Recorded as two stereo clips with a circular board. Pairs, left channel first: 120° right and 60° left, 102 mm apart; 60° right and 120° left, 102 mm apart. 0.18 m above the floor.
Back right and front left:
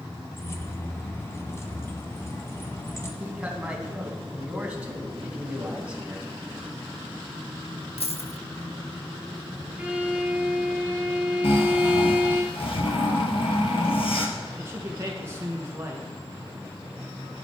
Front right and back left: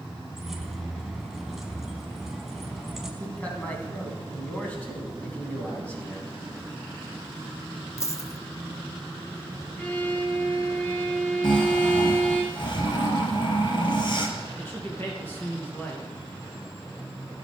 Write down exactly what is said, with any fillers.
He cut my throat, and yours too, if you knew I was here.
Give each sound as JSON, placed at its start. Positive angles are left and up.
{"t": 0.3, "sound": "keys jangling", "azimuth_deg": -160, "distance_m": 0.8}
{"t": 3.2, "sound": "a man speaking", "azimuth_deg": -5, "distance_m": 1.6}
{"t": 8.0, "sound": "a dropped coin", "azimuth_deg": -120, "distance_m": 0.6}
{"t": 9.8, "sound": "a violin", "azimuth_deg": -5, "distance_m": 1.3}
{"t": 11.4, "sound": "snoring", "azimuth_deg": -95, "distance_m": 1.3}
{"t": 14.6, "sound": "a man speaking", "azimuth_deg": 5, "distance_m": 2.5}